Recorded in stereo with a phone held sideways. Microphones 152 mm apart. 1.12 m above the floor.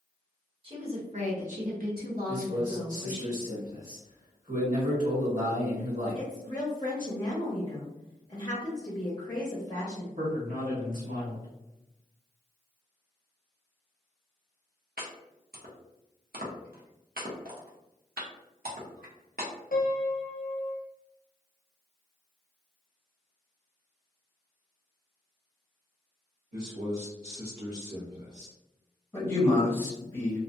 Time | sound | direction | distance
0.6 | a woman speaking | 35° right (ahead or behind) | 1.1 m
2.3 | a man speaking | 60° right (ahead or behind) | 1.3 m
6.2 | a woman speaking | 30° left (ahead or behind) | 0.7 m
10.2 | a man speaking | 60° right (ahead or behind) | 1.5 m
15.0 | chopping | 75° right (ahead or behind) | 0.7 m
19.7 | a piano | 70° left (ahead or behind) | 0.5 m
26.5 | a man speaking | 65° right (ahead or behind) | 0.8 m
29.1 | a man speaking | 15° left (ahead or behind) | 1.2 m